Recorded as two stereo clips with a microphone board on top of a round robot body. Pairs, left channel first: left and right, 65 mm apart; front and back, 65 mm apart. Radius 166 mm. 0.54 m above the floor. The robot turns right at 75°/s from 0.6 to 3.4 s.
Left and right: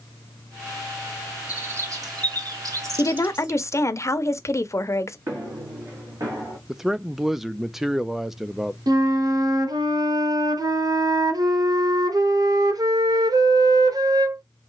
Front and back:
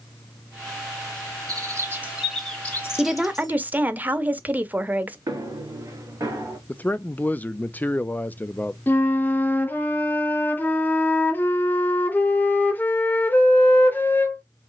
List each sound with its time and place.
1.5 s a bird: 160° right, 2 m; by 3.6 s 15° right, 2 m
3.0 s a woman speaking: 90° left, 1.0 m; by 5.2 s 120° left, 1.0 m
5.3 s footsteps: 140° right, 3.5 m; by 6.6 s 135° right, 2 m
6.7 s a man speaking: 10° right, 0.7 m
8.9 s a flute: 65° right, 1.2 m